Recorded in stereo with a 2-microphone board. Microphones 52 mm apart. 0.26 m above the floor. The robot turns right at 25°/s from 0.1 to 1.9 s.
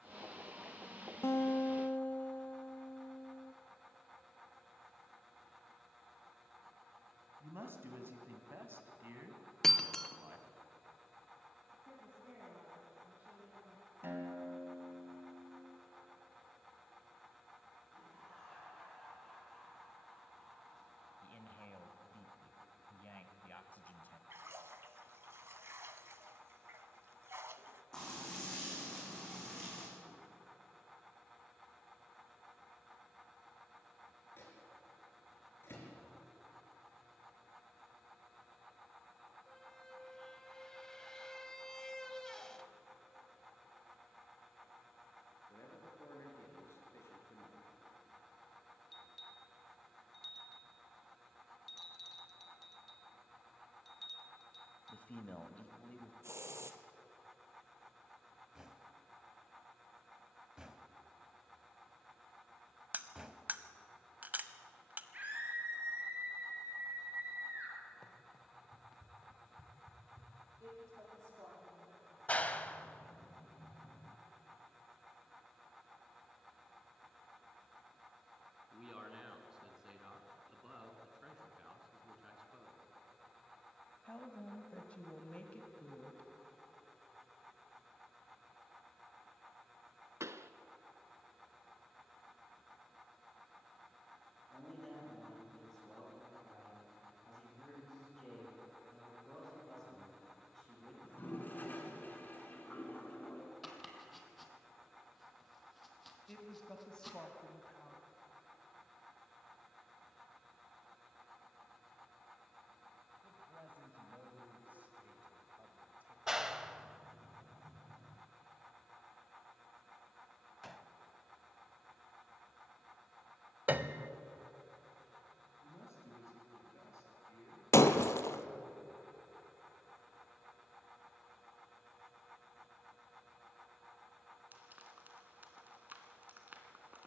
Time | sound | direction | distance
1.2 | a guitar | 60° left (ahead or behind) | 0.6 m
7.4 | a man speaking | 50° right (ahead or behind) | 1.9 m
9.6 | breaking glass | 5° left (ahead or behind) | 0.9 m
11.7 | a woman speaking | 45° right (ahead or behind) | 3 m
14.0 | a guitar | 45° right (ahead or behind) | 2 m
17.9 | laughter | 10° left (ahead or behind) | 9 m
21.2 | a man speaking | 35° left (ahead or behind) | 1.2 m
24.3 | a splash | 55° right (ahead or behind) | 0.7 m
27.9 | frying | 15° left (ahead or behind) | 9 m
34.4 | a microwave | 55° left (ahead or behind) | 4 m
39.5 | a squeak | 10° left (ahead or behind) | 1.2 m
45.5 | a man speaking | 60° left (ahead or behind) | 4.5 m
48.9 | a bell | 5° left (ahead or behind) | 1.3 m
54.9 | a man speaking | 30° left (ahead or behind) | 1.1 m
56.2 | a hiss | 65° right (ahead or behind) | 1.1 m
58.5 | knocking | 10° right (ahead or behind) | 0.8 m
62.9 | cutlery clinking | 35° right (ahead or behind) | 0.8 m
65.1 | a scream | 30° right (ahead or behind) | 5.5 m
68.0 | running footsteps | 10° left (ahead or behind) | 2 m
70.6 | a woman speaking | 80° right | 8.5 m
72.3 | a clap | 30° left (ahead or behind) | 1.0 m
78.7 | a man speaking | 15° right (ahead or behind) | 2.5 m
84.0 | a woman speaking | 25° left (ahead or behind) | 1.5 m
90.2 | a pop | 75° right (ahead or behind) | 0.6 m
94.5 | a man speaking | 5° left (ahead or behind) | 8 m
101.0 | a toilet flushing | 40° left (ahead or behind) | 2.5 m
103.6 | chopping | centre (ahead or behind) | 2 m
106.3 | a woman speaking | 15° left (ahead or behind) | 1.3 m
113.2 | a man speaking | 30° right (ahead or behind) | 1.8 m
116.3 | a clap | 10° right (ahead or behind) | 0.7 m
120.6 | a gunshot | centre (ahead or behind) | 0.8 m
123.7 | a piano | 40° right (ahead or behind) | 0.7 m
125.6 | a man speaking | 75° left (ahead or behind) | 5.5 m
127.7 | breaking glass | 65° left (ahead or behind) | 0.9 m
134.5 | frying | 40° right (ahead or behind) | 1.9 m